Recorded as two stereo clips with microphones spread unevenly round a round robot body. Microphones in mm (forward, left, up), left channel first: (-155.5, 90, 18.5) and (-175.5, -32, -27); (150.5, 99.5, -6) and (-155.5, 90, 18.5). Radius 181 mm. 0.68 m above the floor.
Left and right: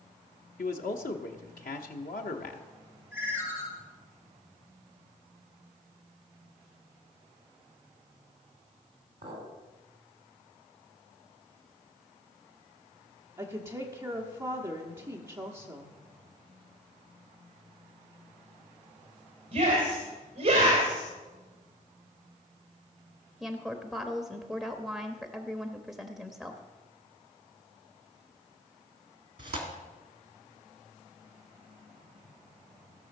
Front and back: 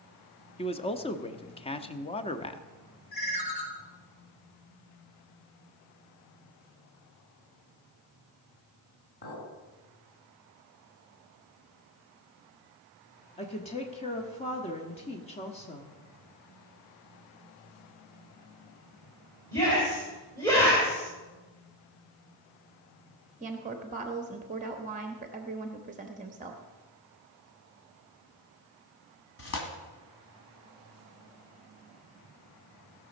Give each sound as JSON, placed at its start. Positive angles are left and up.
{"t": 0.6, "sound": "a man speaking", "azimuth_deg": 65, "distance_m": 0.9}
{"t": 3.1, "sound": "a ringtone", "azimuth_deg": -10, "distance_m": 5.0}
{"t": 9.2, "sound": "a clink", "azimuth_deg": -65, "distance_m": 3.0}
{"t": 13.4, "sound": "a woman speaking", "azimuth_deg": -60, "distance_m": 1.0}
{"t": 19.5, "sound": "a shout", "azimuth_deg": -75, "distance_m": 3.0}
{"t": 23.4, "sound": "a woman speaking", "azimuth_deg": -135, "distance_m": 0.9}
{"t": 29.4, "sound": "tearing paper", "azimuth_deg": -55, "distance_m": 1.7}